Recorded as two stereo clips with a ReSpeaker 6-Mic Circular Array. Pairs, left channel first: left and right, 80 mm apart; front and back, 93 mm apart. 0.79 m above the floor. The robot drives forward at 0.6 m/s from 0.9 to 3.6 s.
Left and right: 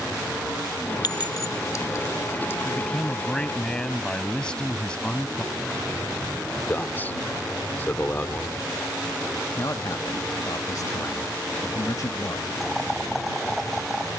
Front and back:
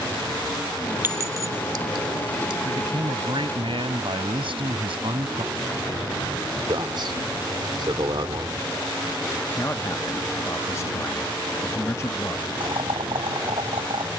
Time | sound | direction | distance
1.0 | a clink | 115° left | ?
2.6 | a man speaking | 170° left | ?
6.7 | a man speaking | 155° left | ?
9.6 | a man speaking | 55° left | ?
12.6 | boiling | straight behind | ?